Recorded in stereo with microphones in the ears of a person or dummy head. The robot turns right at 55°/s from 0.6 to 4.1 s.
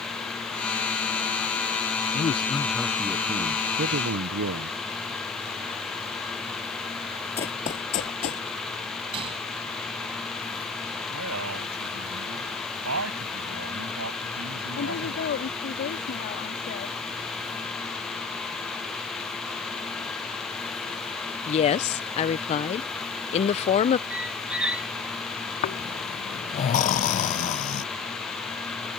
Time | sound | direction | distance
2.1 | a man speaking | 145° left | ?
7.4 | running footsteps | 15° left (ahead or behind) | ?
9.1 | a gunshot | 30° right (ahead or behind) | ?
11.1 | a man speaking | 85° right | ?
14.8 | a woman speaking | 55° left (ahead or behind) | ?
21.5 | a woman speaking | 35° left (ahead or behind) | ?
24.1 | a squeak | 5° right (ahead or behind) | ?
25.6 | snoring | 40° left (ahead or behind) | ?